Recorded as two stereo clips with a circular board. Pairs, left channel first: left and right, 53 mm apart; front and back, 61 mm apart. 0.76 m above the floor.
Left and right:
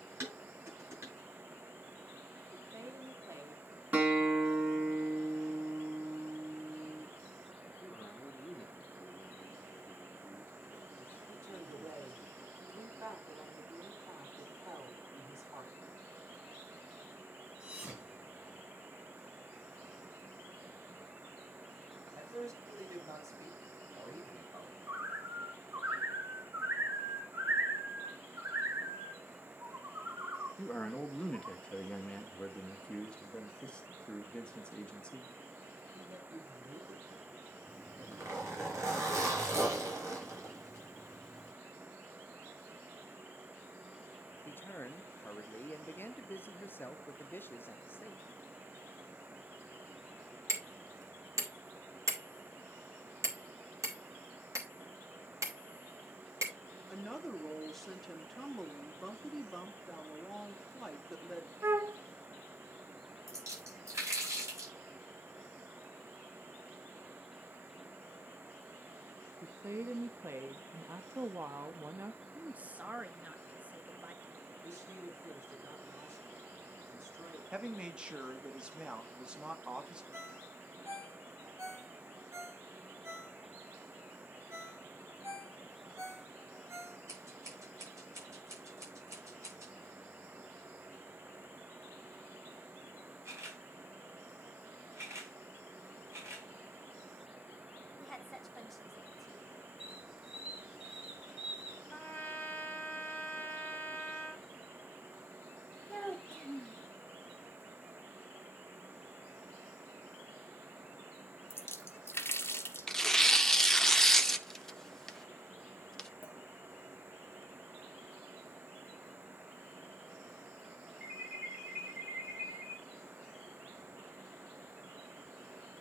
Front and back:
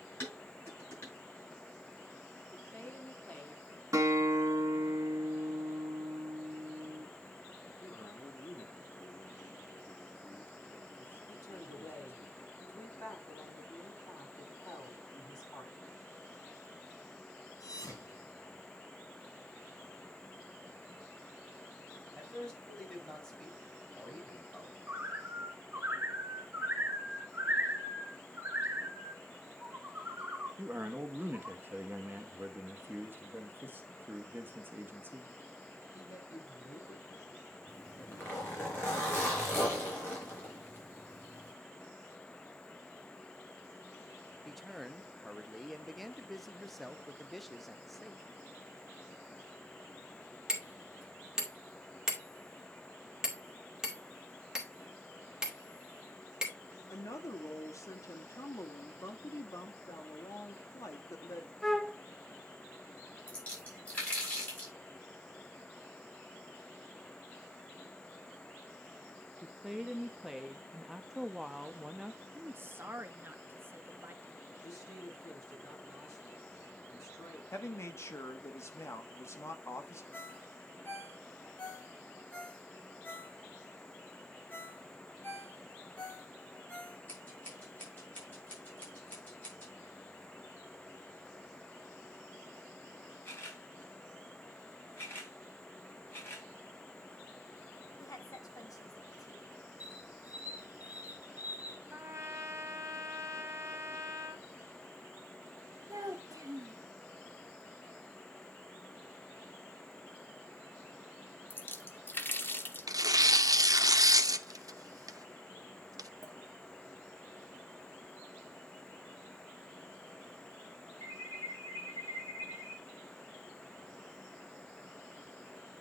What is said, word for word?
First, they did not speak or even talk. You are an old lunatic, said a young man who had been refused a benefit through Vincent's agency. He turned hurriedly and began to busy herself with the dishes at the sink. Another roll sent him tumbling bumpity-bump down a long flight that led... He played and he played, and after a while, one of... I'm sorry not to say goodbye. This view of his did not last and straight. Having made sure that his mount was not off his...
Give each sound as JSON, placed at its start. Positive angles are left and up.
{"t": 0.2, "sound": "dishes clattering", "azimuth_deg": -50, "distance_m": 6.5}
{"t": 2.5, "sound": "a woman speaking", "azimuth_deg": -65, "distance_m": 2.0}
{"t": 3.9, "sound": "a guitar", "azimuth_deg": -150, "distance_m": 1.8}
{"t": 7.8, "sound": "a man speaking", "azimuth_deg": 45, "distance_m": 1.2}
{"t": 11.3, "sound": "a woman speaking", "azimuth_deg": -50, "distance_m": 6.5}
{"t": 17.6, "sound": "a thud", "azimuth_deg": -25, "distance_m": 3.0}
{"t": 22.1, "sound": "a man speaking", "azimuth_deg": -70, "distance_m": 4.5}
{"t": 24.9, "sound": "a bird", "azimuth_deg": -125, "distance_m": 1.4}
{"t": 30.6, "sound": "a man speaking", "azimuth_deg": 150, "distance_m": 1.1}
{"t": 35.9, "sound": "a man speaking", "azimuth_deg": -30, "distance_m": 6.0}
{"t": 37.7, "sound": "a zipper", "azimuth_deg": -55, "distance_m": 4.5}
{"t": 44.5, "sound": "a man speaking", "azimuth_deg": 85, "distance_m": 0.6}
{"t": 50.5, "sound": "hammering", "azimuth_deg": -100, "distance_m": 2.0}
{"t": 56.9, "sound": "a woman speaking", "azimuth_deg": 0, "distance_m": 1.2}
{"t": 61.6, "sound": "a flute", "azimuth_deg": -85, "distance_m": 0.5}
{"t": 63.3, "sound": "a splash", "azimuth_deg": -60, "distance_m": 5.0}
{"t": 69.4, "sound": "a woman speaking", "azimuth_deg": -95, "distance_m": 0.6}
{"t": 72.3, "sound": "a woman speaking", "azimuth_deg": -140, "distance_m": 0.9}
{"t": 74.5, "sound": "a man speaking", "azimuth_deg": -40, "distance_m": 6.5}
{"t": 77.5, "sound": "a man speaking", "azimuth_deg": -25, "distance_m": 1.2}
{"t": 80.1, "sound": "a ringtone", "azimuth_deg": -65, "distance_m": 2.5}
{"t": 87.1, "sound": "scissors", "azimuth_deg": -60, "distance_m": 5.0}
{"t": 93.2, "sound": "a camera shutter", "azimuth_deg": -55, "distance_m": 3.5}
{"t": 98.0, "sound": "a woman speaking", "azimuth_deg": 0, "distance_m": 1.7}
{"t": 99.8, "sound": "a squeak", "azimuth_deg": -20, "distance_m": 2.0}
{"t": 101.9, "sound": "a trumpet", "azimuth_deg": 145, "distance_m": 1.6}
{"t": 105.9, "sound": "a child speaking", "azimuth_deg": 165, "distance_m": 1.0}
{"t": 111.5, "sound": "a splash", "azimuth_deg": 50, "distance_m": 1.1}
{"t": 112.9, "sound": "tearing paper", "azimuth_deg": 170, "distance_m": 0.6}
{"t": 116.2, "sound": "a clink", "azimuth_deg": -160, "distance_m": 1.5}
{"t": 121.0, "sound": "an alarm", "azimuth_deg": -35, "distance_m": 4.0}